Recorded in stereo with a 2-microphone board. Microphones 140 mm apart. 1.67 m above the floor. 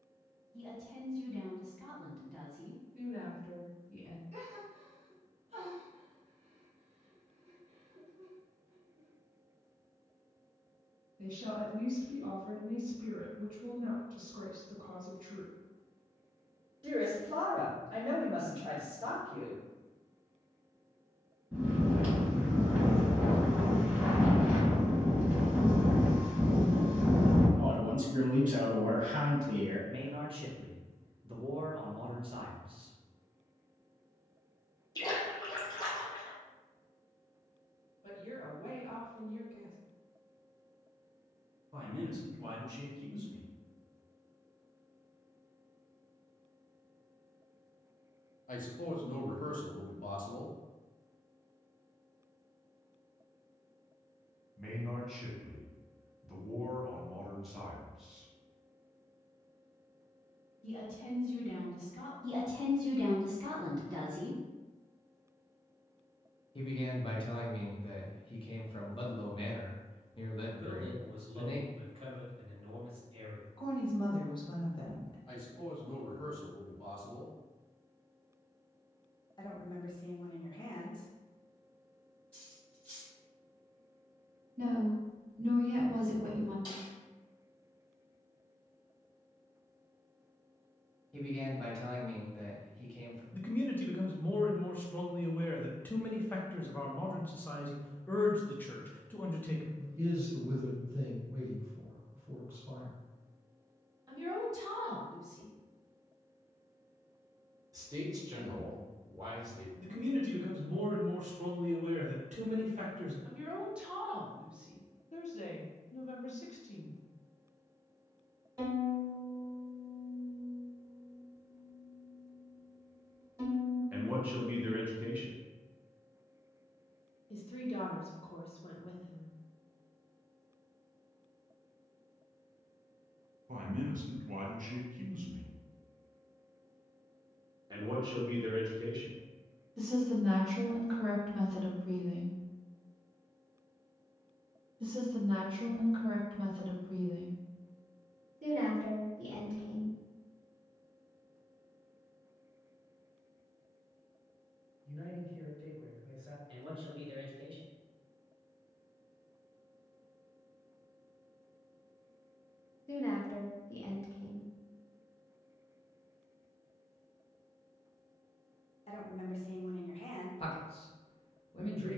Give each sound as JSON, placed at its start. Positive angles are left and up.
{"t": 0.5, "sound": "a woman speaking", "side_deg": -10, "distance_m": 1.1}
{"t": 3.0, "sound": "a woman speaking", "side_deg": 75, "distance_m": 1.0}
{"t": 4.3, "sound": "a gasp", "side_deg": -50, "distance_m": 0.7}
{"t": 11.2, "sound": "a woman speaking", "side_deg": -70, "distance_m": 1.2}
{"t": 16.8, "sound": "a woman speaking", "side_deg": -30, "distance_m": 0.8}
{"t": 21.5, "sound": "snoring", "side_deg": -15, "distance_m": 1.8}
{"t": 27.6, "sound": "a man speaking", "side_deg": -65, "distance_m": 1.3}
{"t": 29.9, "sound": "a man speaking", "side_deg": -40, "distance_m": 0.7}
{"t": 35.0, "sound": "a splash", "side_deg": 30, "distance_m": 0.6}
{"t": 38.0, "sound": "a woman speaking", "side_deg": 75, "distance_m": 1.0}
{"t": 41.7, "sound": "a man speaking", "side_deg": -25, "distance_m": 1.0}
{"t": 48.5, "sound": "a man speaking", "side_deg": 75, "distance_m": 0.5}
{"t": 54.6, "sound": "a man speaking", "side_deg": 0, "distance_m": 0.9}
{"t": 60.6, "sound": "a woman speaking", "side_deg": 65, "distance_m": 0.7}
{"t": 62.2, "sound": "a woman speaking", "side_deg": -30, "distance_m": 1.1}
{"t": 66.5, "sound": "a man speaking", "side_deg": 40, "distance_m": 0.6}
{"t": 70.6, "sound": "a man speaking", "side_deg": -45, "distance_m": 0.6}
{"t": 73.6, "sound": "a woman speaking", "side_deg": 35, "distance_m": 0.8}
{"t": 75.3, "sound": "a man speaking", "side_deg": 30, "distance_m": 1.1}
{"t": 79.4, "sound": "a woman speaking", "side_deg": 30, "distance_m": 0.8}
{"t": 82.3, "sound": "cutlery clinking", "side_deg": 10, "distance_m": 1.5}
{"t": 84.6, "sound": "a woman speaking", "side_deg": -80, "distance_m": 1.0}
{"t": 86.7, "sound": "a snare drum", "side_deg": 30, "distance_m": 1.3}
{"t": 91.1, "sound": "a man speaking", "side_deg": 0, "distance_m": 0.8}
{"t": 93.3, "sound": "a man speaking", "side_deg": 15, "distance_m": 0.5}
{"t": 99.8, "sound": "a man speaking", "side_deg": -15, "distance_m": 1.2}
{"t": 104.1, "sound": "a woman speaking", "side_deg": -25, "distance_m": 1.1}
{"t": 107.7, "sound": "a man speaking", "side_deg": -25, "distance_m": 0.9}
{"t": 109.8, "sound": "a man speaking", "side_deg": -60, "distance_m": 1.0}
{"t": 113.2, "sound": "a woman speaking", "side_deg": -5, "distance_m": 0.6}
{"t": 115.1, "sound": "a woman speaking", "side_deg": 55, "distance_m": 0.5}
{"t": 118.6, "sound": "a violin", "side_deg": -25, "distance_m": 1.5}
{"t": 123.9, "sound": "a man speaking", "side_deg": -10, "distance_m": 0.6}
{"t": 127.3, "sound": "a woman speaking", "side_deg": 45, "distance_m": 0.6}
{"t": 133.5, "sound": "a man speaking", "side_deg": -70, "distance_m": 0.5}
{"t": 137.7, "sound": "a man speaking", "side_deg": -30, "distance_m": 0.8}
{"t": 139.8, "sound": "a woman speaking", "side_deg": 0, "distance_m": 0.6}
{"t": 144.8, "sound": "a woman speaking", "side_deg": -40, "distance_m": 0.7}
{"t": 148.4, "sound": "a woman speaking", "side_deg": -80, "distance_m": 0.9}
{"t": 154.8, "sound": "a man speaking", "side_deg": 5, "distance_m": 1.1}
{"t": 156.5, "sound": "a man speaking", "side_deg": -35, "distance_m": 0.9}
{"t": 162.9, "sound": "a woman speaking", "side_deg": 20, "distance_m": 0.6}
{"t": 168.9, "sound": "a woman speaking", "side_deg": 50, "distance_m": 0.6}
{"t": 170.4, "sound": "a man speaking", "side_deg": 45, "distance_m": 0.7}